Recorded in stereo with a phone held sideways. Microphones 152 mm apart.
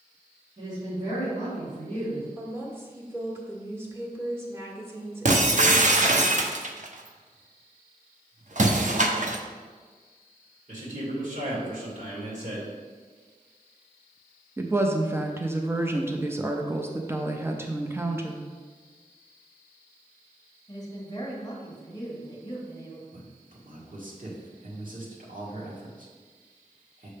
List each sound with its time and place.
0.6 s a woman speaking: 60° right (ahead or behind), 2.5 m
2.4 s a woman speaking: 15° right (ahead or behind), 1.3 m
5.2 s breaking glass: 60° right (ahead or behind), 0.7 m
10.7 s a man speaking: 65° right (ahead or behind), 2.5 m
14.6 s a woman speaking: 15° right (ahead or behind), 0.5 m
20.7 s a woman speaking: 25° left (ahead or behind), 1.6 m
23.1 s a man speaking: 65° right (ahead or behind), 1.8 m